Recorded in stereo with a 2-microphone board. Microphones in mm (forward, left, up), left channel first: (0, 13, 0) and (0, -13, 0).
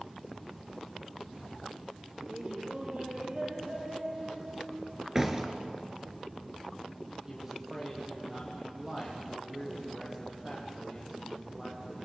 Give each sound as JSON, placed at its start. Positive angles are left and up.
{"t": 2.2, "sound": "laughter", "side_deg": -35, "distance_m": 7.0}
{"t": 5.2, "sound": "a door slam", "side_deg": -20, "distance_m": 2.0}
{"t": 7.3, "sound": "a man speaking", "side_deg": -20, "distance_m": 7.0}